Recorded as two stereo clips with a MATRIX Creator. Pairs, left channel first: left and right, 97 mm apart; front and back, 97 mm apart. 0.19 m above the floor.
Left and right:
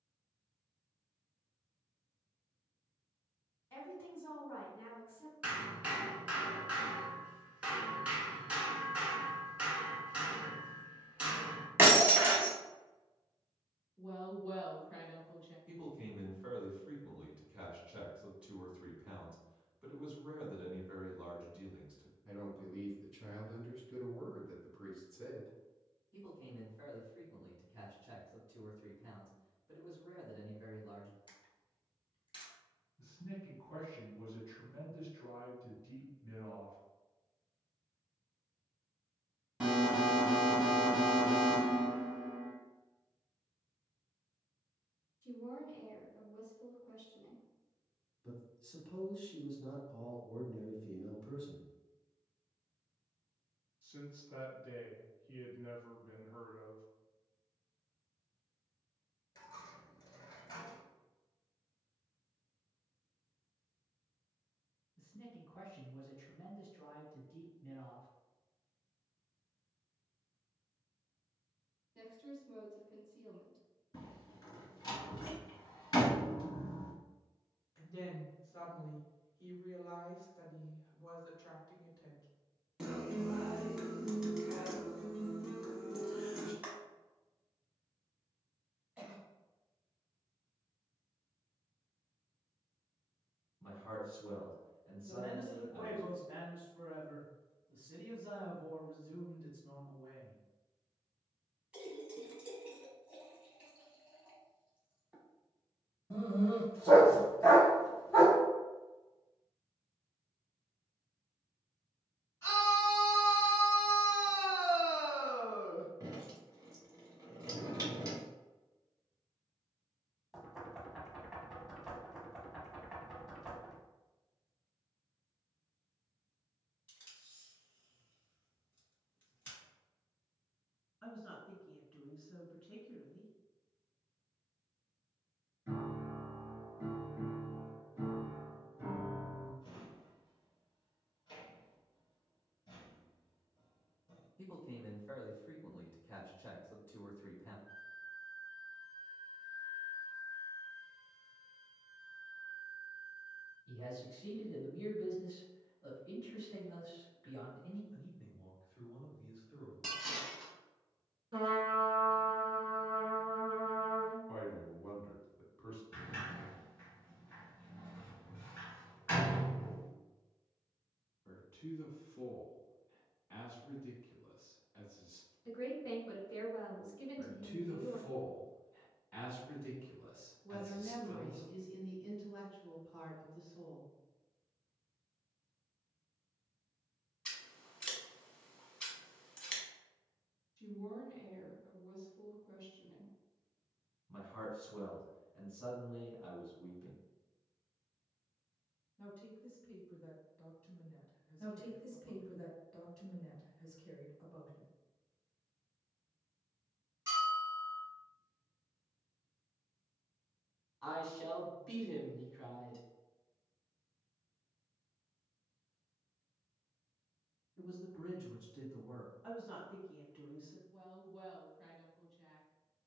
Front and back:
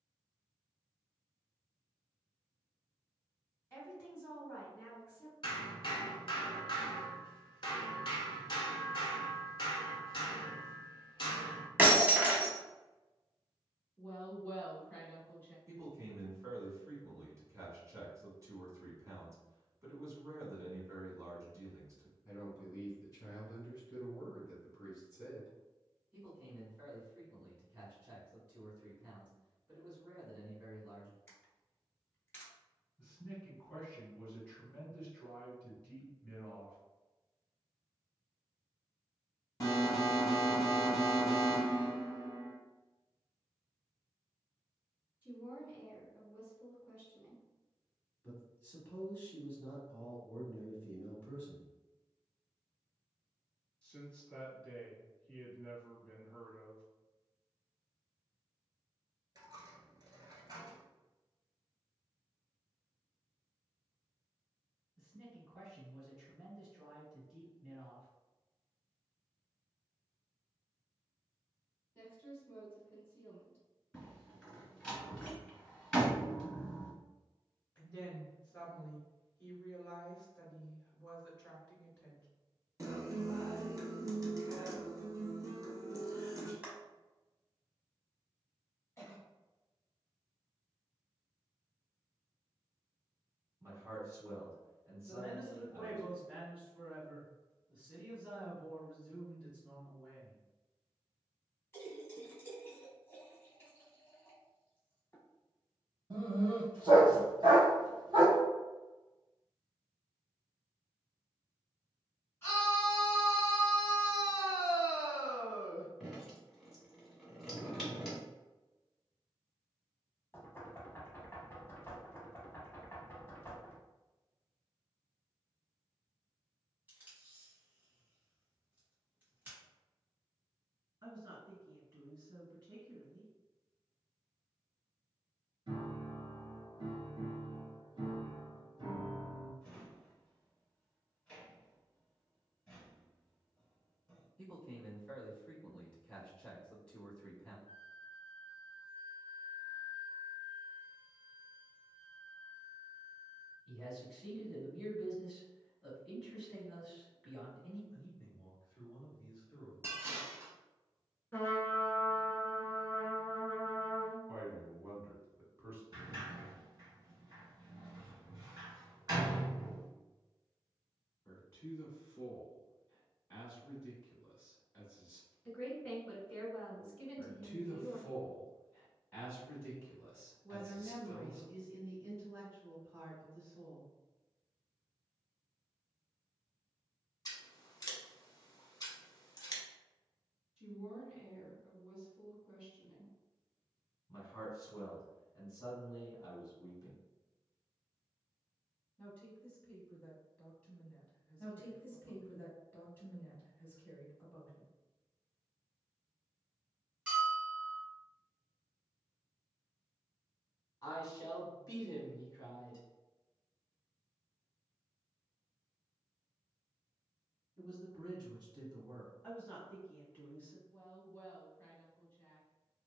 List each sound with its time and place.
3.7 s a woman speaking: 40° left, 1.2 m
5.4 s hammering: 15° right, 0.7 m
11.8 s breaking glass: 130° right, 0.8 m
14.0 s a woman speaking: 35° left, 1.2 m
15.7 s a man speaking: 155° right, 1.1 m
22.2 s a man speaking: 5° right, 1.5 m
26.1 s a man speaking: 125° right, 1.3 m
31.3 s a camera shutter: 65° left, 1.0 m
33.0 s a man speaking: 65° left, 1.8 m
39.6 s an alarm: 10° right, 1.3 m
45.2 s a woman speaking: 130° left, 1.7 m
48.2 s a man speaking: 30° left, 1.2 m
53.8 s a man speaking: 60° right, 1.3 m
59.4 s a dropped coin: 140° left, 0.9 m
65.0 s a man speaking: 105° left, 1.3 m
72.0 s a woman speaking: 30° right, 1.0 m
73.9 s a door slam: 80° left, 1.6 m
77.8 s a woman speaking: 65° left, 1.3 m
82.8 s a guitar: 170° right, 0.7 m
86.6 s a clap: 130° right, 0.8 m
89.0 s a cough: 25° right, 1.1 m
93.6 s a man speaking: 145° left, 1.1 m
95.1 s a man speaking: 115° right, 1.0 m
101.7 s a splash: 30° right, 0.9 m
106.1 s a dog barking: 155° left, 1.2 m
112.4 s a scream: 60° left, 1.9 m
116.0 s dripping: 95° right, 1.3 m
120.3 s knocking: 10° right, 0.8 m
126.9 s tape being pulled: 135° left, 1.5 m
131.0 s a woman speaking: 165° left, 1.9 m
135.7 s a piano: 150° right, 1.0 m
139.6 s a drawer: 75° left, 1.4 m
144.4 s a man speaking: 65° left, 1.1 m
147.7 s a flute: 5° left, 0.6 m
153.7 s a man speaking: 90° left, 1.5 m
157.9 s a man speaking: 20° left, 1.1 m
159.8 s dishes clattering: 175° left, 0.8 m
161.3 s a trumpet: 65° right, 0.6 m
164.3 s a man speaking: 150° left, 1.1 m
165.9 s a sliding door: 155° left, 1.3 m
171.2 s a man speaking: 40° left, 1.5 m
175.4 s a woman speaking: 65° left, 1.7 m
177.2 s a man speaking: 45° left, 1.6 m
180.4 s a woman speaking: straight behind, 1.5 m
187.2 s scissors: 15° left, 0.6 m
190.6 s a woman speaking: 95° left, 1.8 m
194.1 s a man speaking: 15° left, 1.4 m
199.0 s a woman speaking: 50° left, 1.0 m
201.4 s a woman speaking: 20° left, 1.2 m
207.1 s a bell: 115° right, 1.9 m
210.8 s a woman speaking: 10° left, 1.2 m
217.6 s a man speaking: straight behind, 1.4 m
219.2 s a woman speaking: 40° right, 1.3 m
220.7 s a woman speaking: straight ahead, 1.0 m